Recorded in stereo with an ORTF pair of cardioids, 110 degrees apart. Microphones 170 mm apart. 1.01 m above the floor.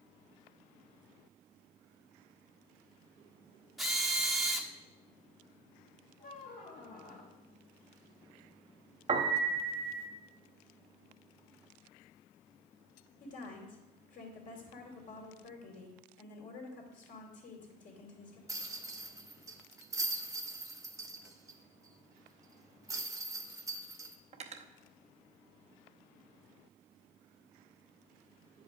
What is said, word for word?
He dined, drank the best part of a bottle of Burgundy, and then ordered a cup of strong tea to be taken to Mister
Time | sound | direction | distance
3.8 | a drill | straight ahead | 1.1 m
6.2 | a squeak | 55° left | 2 m
9.1 | a piano | 35° right | 1.2 m
13.2 | a woman speaking | 50° left | 2.5 m
18.5 | a rattle | 20° right | 1.1 m
24.3 | cutlery clinking | 40° right | 0.8 m